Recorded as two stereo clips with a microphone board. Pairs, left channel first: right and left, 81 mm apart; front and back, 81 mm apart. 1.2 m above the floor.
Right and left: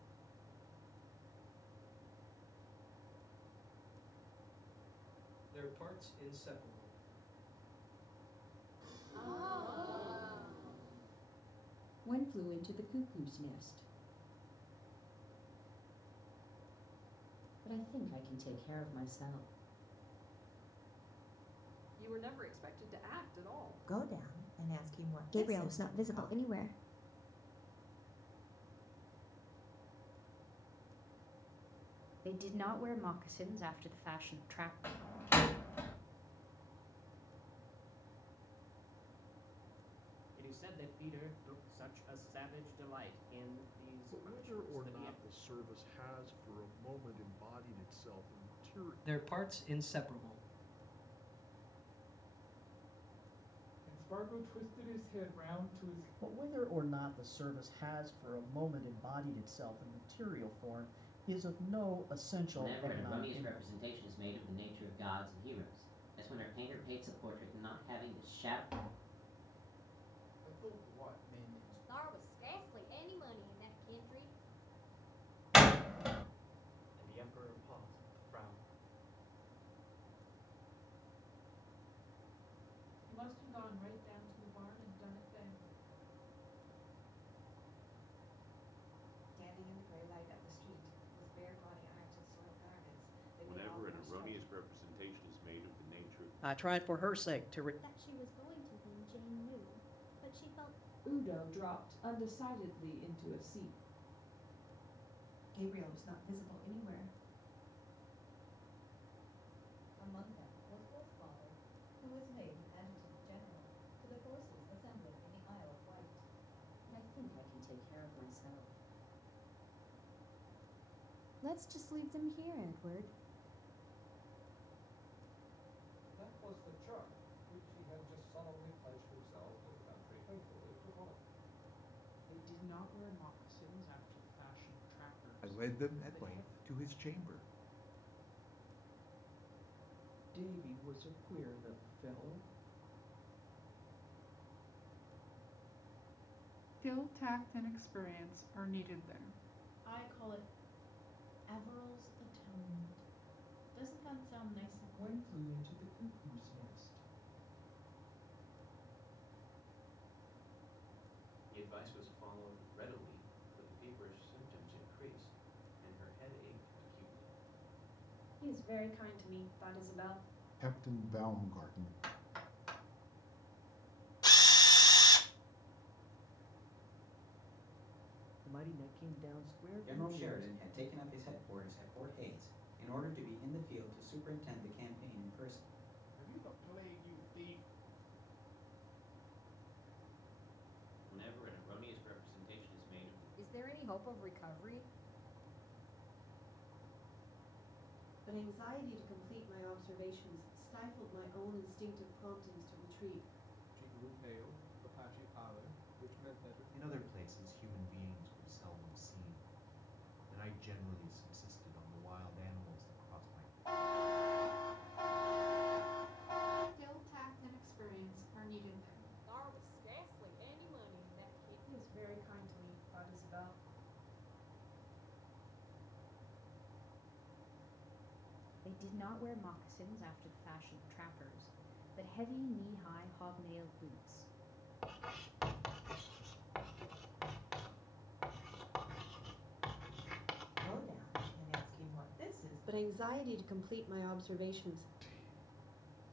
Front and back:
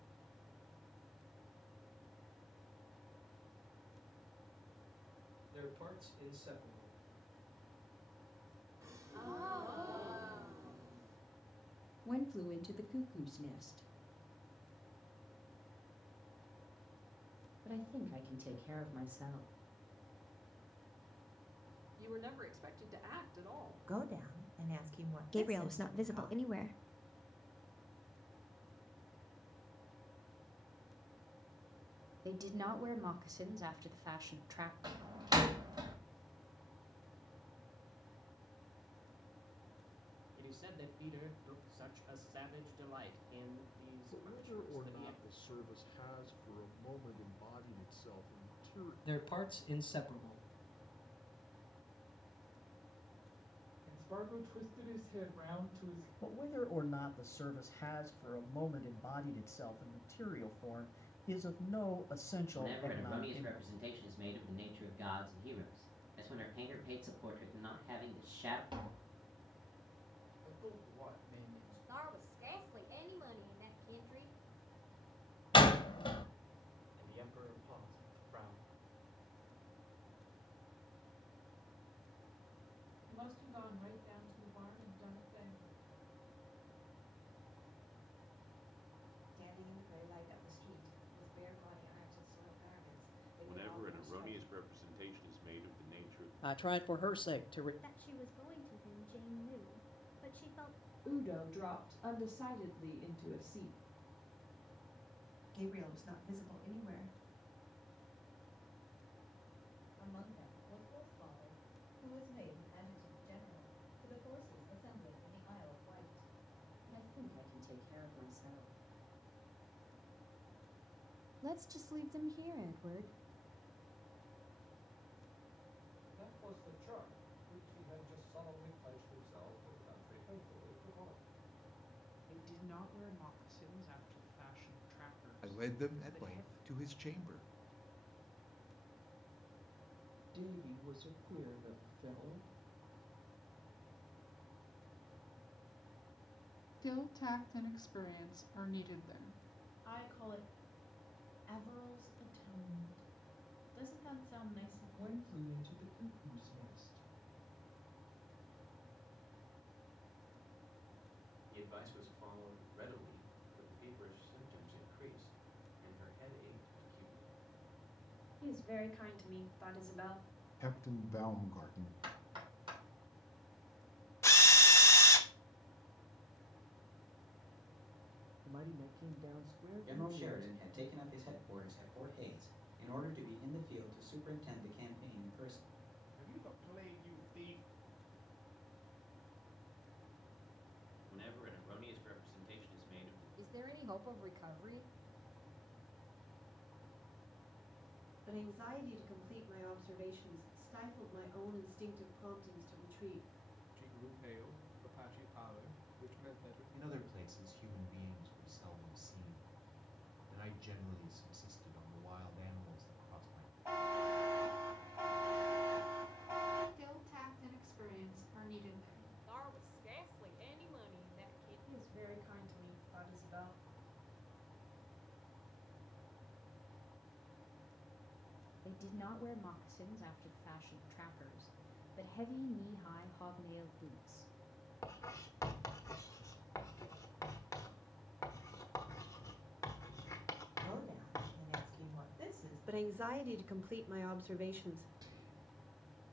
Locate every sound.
5.5 s a man speaking: 175° right, 3.5 m
8.8 s a gasp: 130° left, 0.8 m
12.1 s a woman speaking: 90° right, 1.6 m
17.6 s a woman speaking: 110° right, 1.7 m
22.0 s a woman speaking: 140° left, 1.1 m
23.9 s a woman speaking: 120° right, 1.0 m
25.3 s a woman speaking: 85° right, 0.5 m
32.2 s a woman speaking: 150° left, 0.9 m
34.8 s a door slam: 150° right, 0.9 m
40.4 s a man speaking: 145° left, 1.4 m
44.1 s a man speaking: 10° left, 0.6 m
49.0 s a man speaking: 10° right, 1.3 m
53.9 s a man speaking: 140° right, 4 m
56.2 s a man speaking: 55° left, 0.7 m
62.5 s a man speaking: 130° left, 1.9 m
68.7 s tapping: 170° left, 1.3 m
70.4 s a man speaking: 125° right, 3.5 m
71.9 s a woman speaking: 130° right, 1.2 m
75.5 s a door slam: 5° left, 0.8 m
77.0 s a man speaking: 155° right, 5 m
83.1 s a woman speaking: 170° right, 3.5 m
89.4 s a woman speaking: 160° right, 4.5 m
93.4 s a man speaking: 135° left, 0.9 m
96.4 s a man speaking: 10° right, 0.5 m
97.8 s a woman speaking: 70° right, 0.7 m
101.0 s a woman speaking: 95° right, 1.9 m
105.5 s a woman speaking: 85° right, 2.5 m
110.0 s a woman speaking: 65° right, 1.9 m
116.9 s a woman speaking: 135° right, 1.9 m
121.4 s a woman speaking: 135° left, 0.7 m
126.2 s a man speaking: 110° right, 4 m
132.3 s a woman speaking: 85° right, 1.3 m
135.4 s a man speaking: 90° right, 0.7 m
140.3 s a woman speaking: 160° left, 1.1 m
146.8 s a woman speaking: 30° right, 0.8 m
149.8 s a woman speaking: 70° right, 2 m
155.0 s a woman speaking: 150° left, 3.5 m
161.5 s a man speaking: 135° right, 4 m
168.4 s a woman speaking: 85° right, 2 m
170.6 s a man speaking: 55° right, 0.8 m
172.0 s knocking: 175° right, 3 m
174.2 s a drill: 55° right, 0.7 m
178.4 s a man speaking: 170° left, 0.6 m
179.9 s a man speaking: 145° left, 2.5 m
186.2 s a man speaking: 100° right, 1.3 m
191.1 s a man speaking: 90° right, 2 m
193.4 s a woman speaking: 140° right, 0.8 m
198.3 s a woman speaking: 110° right, 2.5 m
203.8 s a man speaking: 115° left, 1.4 m
206.7 s a man speaking: 150° left, 1.8 m
213.7 s a buzzer: 120° right, 3.5 m
216.8 s a woman speaking: 105° right, 4.5 m
219.3 s a woman speaking: 105° left, 0.9 m
221.7 s a woman speaking: 135° left, 2 m
228.7 s a woman speaking: 40° right, 0.6 m
234.8 s writing: straight ahead, 0.9 m
240.6 s a woman speaking: 160° right, 4 m
242.7 s a woman speaking: 115° left, 0.8 m
245.0 s whispering: straight behind, 0.6 m